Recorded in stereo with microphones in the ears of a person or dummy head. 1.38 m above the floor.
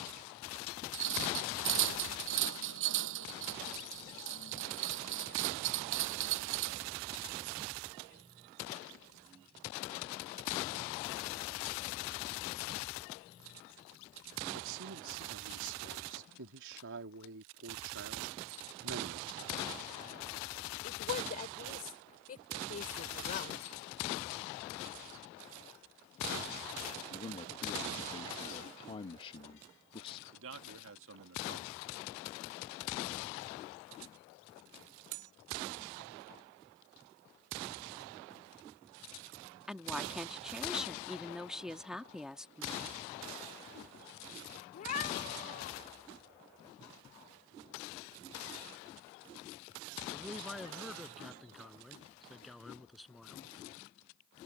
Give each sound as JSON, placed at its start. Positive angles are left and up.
{"t": 0.9, "sound": "a rattle", "side_deg": -70}
{"t": 14.5, "sound": "a man speaking", "side_deg": -70}
{"t": 20.8, "sound": "a woman speaking", "side_deg": 50}
{"t": 27.1, "sound": "a man speaking", "side_deg": 30}
{"t": 30.3, "sound": "a man speaking", "side_deg": -75}
{"t": 35.1, "sound": "cutlery clinking", "side_deg": -50}
{"t": 39.7, "sound": "a woman speaking", "side_deg": 0}
{"t": 44.7, "sound": "a cat meowing", "side_deg": 50}
{"t": 50.1, "sound": "a man speaking", "side_deg": 0}